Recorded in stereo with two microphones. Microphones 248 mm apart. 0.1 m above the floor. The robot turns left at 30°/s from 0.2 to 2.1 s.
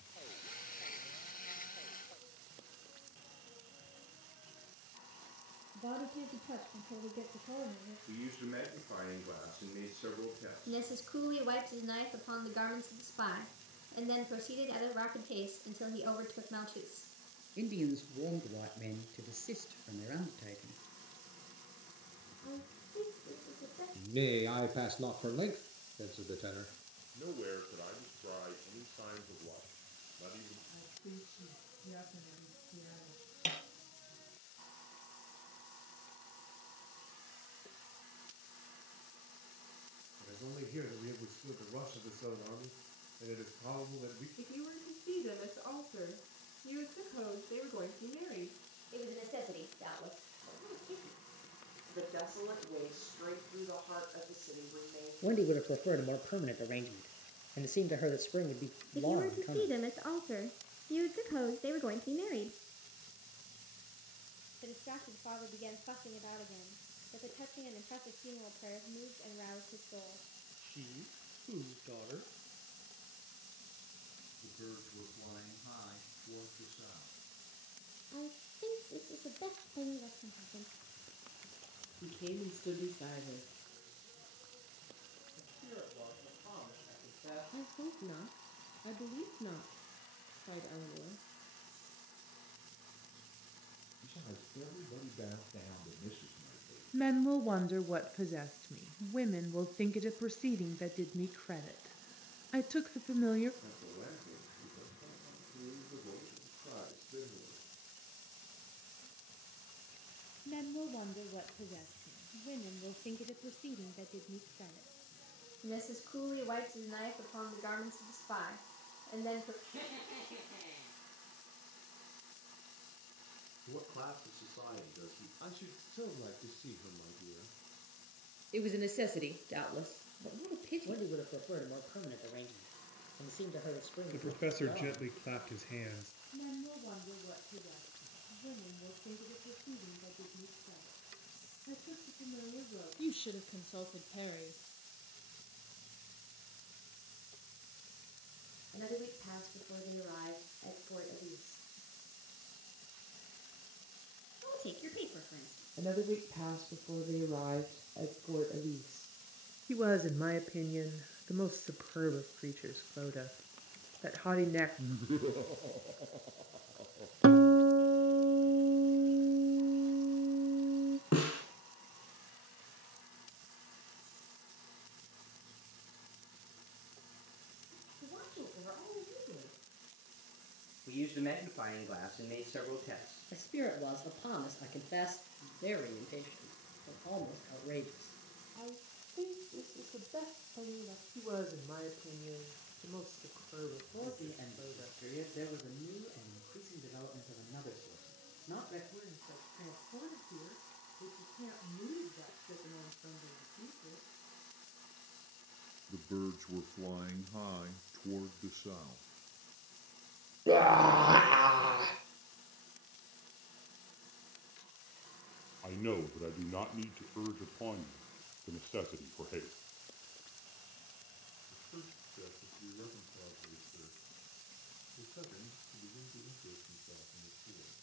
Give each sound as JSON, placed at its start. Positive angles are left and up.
{"t": 5.8, "sound": "a woman speaking", "side_deg": -35, "distance_m": 3.0}
{"t": 8.1, "sound": "a man speaking", "side_deg": -60, "distance_m": 6.0}
{"t": 10.7, "sound": "a woman speaking", "side_deg": -70, "distance_m": 3.0}
{"t": 17.6, "sound": "a man speaking", "side_deg": -40, "distance_m": 2.0}
{"t": 22.4, "sound": "a woman speaking", "side_deg": 60, "distance_m": 6.0}
{"t": 23.9, "sound": "a man speaking", "side_deg": -20, "distance_m": 1.5}
{"t": 27.1, "sound": "a man speaking", "side_deg": -40, "distance_m": 3.5}
{"t": 30.7, "sound": "a woman speaking", "side_deg": 70, "distance_m": 4.5}
{"t": 33.5, "sound": "a snare drum", "side_deg": 30, "distance_m": 2.5}
{"t": 40.2, "sound": "a man speaking", "side_deg": -40, "distance_m": 6.0}
{"t": 44.4, "sound": "a woman speaking", "side_deg": 80, "distance_m": 7.0}
{"t": 48.9, "sound": "a woman speaking", "side_deg": -30, "distance_m": 7.5}
{"t": 51.9, "sound": "a woman speaking", "side_deg": -50, "distance_m": 9.5}
{"t": 55.2, "sound": "a man speaking", "side_deg": 35, "distance_m": 1.5}
{"t": 59.0, "sound": "a woman speaking", "side_deg": 5, "distance_m": 1.2}
{"t": 64.6, "sound": "a woman speaking", "side_deg": 35, "distance_m": 2.5}
{"t": 70.6, "sound": "a woman speaking", "side_deg": -35, "distance_m": 2.0}
{"t": 74.4, "sound": "a man speaking", "side_deg": 60, "distance_m": 6.0}
{"t": 78.1, "sound": "a woman speaking", "side_deg": 20, "distance_m": 2.0}
{"t": 82.0, "sound": "a woman speaking", "side_deg": 30, "distance_m": 3.5}
{"t": 85.4, "sound": "a man speaking", "side_deg": -35, "distance_m": 9.5}
{"t": 87.5, "sound": "a woman speaking", "side_deg": 20, "distance_m": 1.5}
{"t": 94.0, "sound": "a man speaking", "side_deg": 35, "distance_m": 3.0}
{"t": 96.9, "sound": "a woman speaking", "side_deg": 5, "distance_m": 1.3}
{"t": 103.6, "sound": "a man speaking", "side_deg": -30, "distance_m": 9.0}
{"t": 110.5, "sound": "a woman speaking", "side_deg": 30, "distance_m": 1.6}
{"t": 115.6, "sound": "a woman speaking", "side_deg": 15, "distance_m": 7.0}
{"t": 119.6, "sound": "laughter", "side_deg": -30, "distance_m": 9.5}
{"t": 123.7, "sound": "a man speaking", "side_deg": 80, "distance_m": 6.5}
{"t": 125.4, "sound": "a man speaking", "side_deg": 50, "distance_m": 3.5}
{"t": 128.5, "sound": "a woman speaking", "side_deg": -35, "distance_m": 2.5}
{"t": 130.8, "sound": "a man speaking", "side_deg": 50, "distance_m": 2.5}
{"t": 134.1, "sound": "a man speaking", "side_deg": 40, "distance_m": 2.0}
{"t": 136.3, "sound": "a woman speaking", "side_deg": 50, "distance_m": 3.5}
{"t": 143.0, "sound": "a woman speaking", "side_deg": 25, "distance_m": 1.5}
{"t": 148.7, "sound": "a woman speaking", "side_deg": 60, "distance_m": 5.0}
{"t": 154.4, "sound": "a woman speaking", "side_deg": 55, "distance_m": 3.0}
{"t": 155.8, "sound": "a woman speaking", "side_deg": -10, "distance_m": 3.0}
{"t": 159.7, "sound": "a woman speaking", "side_deg": -10, "distance_m": 1.3}
{"t": 164.8, "sound": "laughter", "side_deg": -25, "distance_m": 1.2}
{"t": 167.2, "sound": "a guitar", "side_deg": -65, "distance_m": 0.7}
{"t": 171.1, "sound": "a snare drum", "side_deg": 80, "distance_m": 2.5}
{"t": 177.7, "sound": "a woman speaking", "side_deg": -45, "distance_m": 7.0}
{"t": 180.9, "sound": "a man speaking", "side_deg": 45, "distance_m": 7.5}
{"t": 183.3, "sound": "a man speaking", "side_deg": 45, "distance_m": 3.0}
{"t": 188.6, "sound": "a woman speaking", "side_deg": -15, "distance_m": 4.5}
{"t": 191.2, "sound": "a woman speaking", "side_deg": -10, "distance_m": 4.0}
{"t": 193.9, "sound": "a man speaking", "side_deg": 40, "distance_m": 6.0}
{"t": 198.9, "sound": "a woman speaking", "side_deg": 55, "distance_m": 6.5}
{"t": 205.9, "sound": "a man speaking", "side_deg": -15, "distance_m": 1.1}
{"t": 210.5, "sound": "a scream", "side_deg": -15, "distance_m": 2.0}
{"t": 215.6, "sound": "a man speaking", "side_deg": 10, "distance_m": 2.0}
{"t": 221.5, "sound": "a man speaking", "side_deg": 55, "distance_m": 6.5}